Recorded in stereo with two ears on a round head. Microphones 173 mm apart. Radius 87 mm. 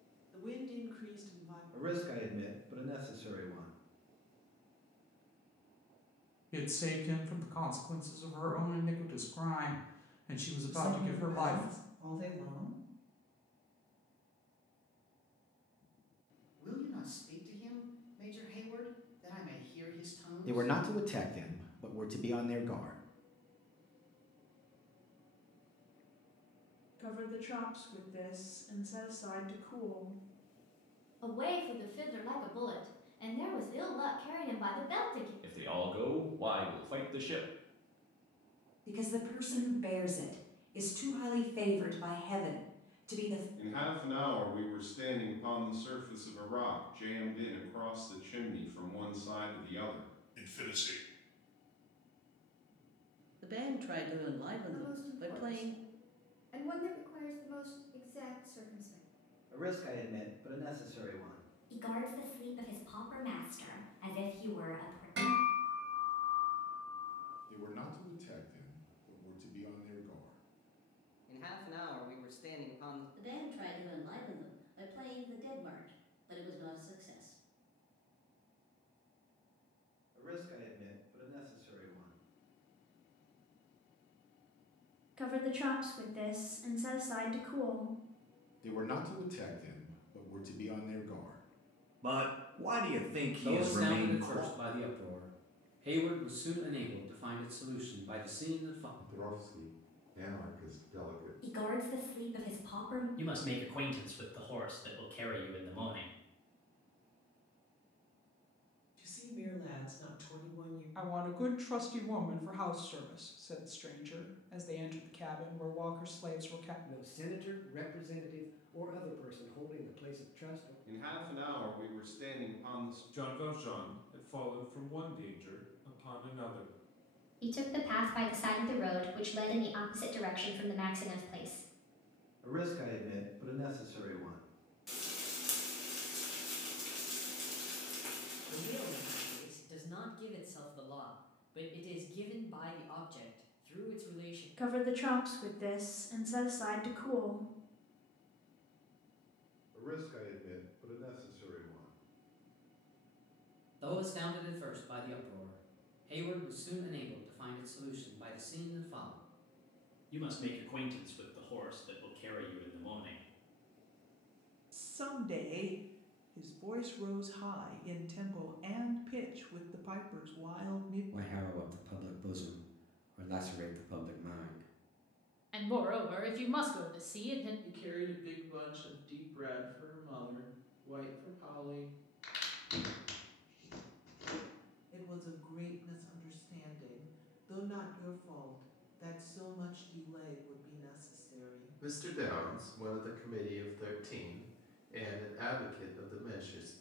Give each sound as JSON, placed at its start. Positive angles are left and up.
{"t": 0.3, "sound": "a woman speaking", "side_deg": 0, "distance_m": 1.1}
{"t": 1.7, "sound": "a man speaking", "side_deg": -30, "distance_m": 0.7}
{"t": 6.5, "sound": "a woman speaking", "side_deg": 10, "distance_m": 0.7}
{"t": 10.7, "sound": "a woman speaking", "side_deg": -30, "distance_m": 1.3}
{"t": 16.6, "sound": "a man speaking", "side_deg": 5, "distance_m": 2.0}
{"t": 20.5, "sound": "a man speaking", "side_deg": 5, "distance_m": 0.5}
{"t": 27.0, "sound": "a woman speaking", "side_deg": 35, "distance_m": 0.9}
{"t": 31.2, "sound": "a woman speaking", "side_deg": 25, "distance_m": 0.9}
{"t": 35.4, "sound": "a man speaking", "side_deg": -20, "distance_m": 0.8}
{"t": 38.9, "sound": "a woman speaking", "side_deg": -15, "distance_m": 1.4}
{"t": 43.6, "sound": "a man speaking", "side_deg": 40, "distance_m": 1.2}
{"t": 50.4, "sound": "a man speaking", "side_deg": 40, "distance_m": 1.4}
{"t": 53.4, "sound": "a woman speaking", "side_deg": -45, "distance_m": 0.6}
{"t": 54.7, "sound": "a woman speaking", "side_deg": 10, "distance_m": 0.7}
{"t": 59.5, "sound": "a man speaking", "side_deg": -15, "distance_m": 1.1}
{"t": 61.7, "sound": "a woman speaking", "side_deg": 60, "distance_m": 1.4}
{"t": 65.2, "sound": "a guitar", "side_deg": -60, "distance_m": 0.9}
{"t": 67.5, "sound": "a man speaking", "side_deg": 40, "distance_m": 0.9}
{"t": 71.3, "sound": "a man speaking", "side_deg": 45, "distance_m": 0.8}
{"t": 73.2, "sound": "a woman speaking", "side_deg": -50, "distance_m": 1.5}
{"t": 80.2, "sound": "a man speaking", "side_deg": -40, "distance_m": 1.5}
{"t": 85.2, "sound": "a woman speaking", "side_deg": -5, "distance_m": 1.1}
{"t": 88.6, "sound": "a man speaking", "side_deg": 45, "distance_m": 0.9}
{"t": 92.0, "sound": "a man speaking", "side_deg": -35, "distance_m": 0.6}
{"t": 93.4, "sound": "a man speaking", "side_deg": -30, "distance_m": 0.7}
{"t": 99.0, "sound": "a man speaking", "side_deg": -35, "distance_m": 1.6}
{"t": 101.4, "sound": "a woman speaking", "side_deg": 50, "distance_m": 1.6}
{"t": 103.2, "sound": "a man speaking", "side_deg": 10, "distance_m": 1.5}
{"t": 109.0, "sound": "a woman speaking", "side_deg": 25, "distance_m": 1.5}
{"t": 111.0, "sound": "a woman speaking", "side_deg": 0, "distance_m": 0.6}
{"t": 116.8, "sound": "a man speaking", "side_deg": 35, "distance_m": 0.5}
{"t": 120.8, "sound": "a man speaking", "side_deg": -50, "distance_m": 0.8}
{"t": 123.1, "sound": "a man speaking", "side_deg": 30, "distance_m": 1.2}
{"t": 127.4, "sound": "a woman speaking", "side_deg": 5, "distance_m": 1.5}
{"t": 132.4, "sound": "a man speaking", "side_deg": -15, "distance_m": 1.4}
{"t": 134.9, "sound": "frying", "side_deg": 0, "distance_m": 1.0}
{"t": 138.5, "sound": "a man speaking", "side_deg": 25, "distance_m": 0.9}
{"t": 144.6, "sound": "a woman speaking", "side_deg": 0, "distance_m": 0.8}
{"t": 149.7, "sound": "a man speaking", "side_deg": 5, "distance_m": 1.7}
{"t": 153.8, "sound": "a man speaking", "side_deg": -35, "distance_m": 1.1}
{"t": 160.1, "sound": "a man speaking", "side_deg": 40, "distance_m": 1.2}
{"t": 164.7, "sound": "a woman speaking", "side_deg": -30, "distance_m": 0.5}
{"t": 171.1, "sound": "a man speaking", "side_deg": -45, "distance_m": 0.6}
{"t": 175.5, "sound": "a woman speaking", "side_deg": -5, "distance_m": 0.6}
{"t": 177.6, "sound": "a woman speaking", "side_deg": -40, "distance_m": 1.8}
{"t": 182.2, "sound": "a crack", "side_deg": 55, "distance_m": 1.5}
{"t": 184.9, "sound": "a woman speaking", "side_deg": 10, "distance_m": 1.1}
{"t": 191.8, "sound": "a man speaking", "side_deg": 0, "distance_m": 1.5}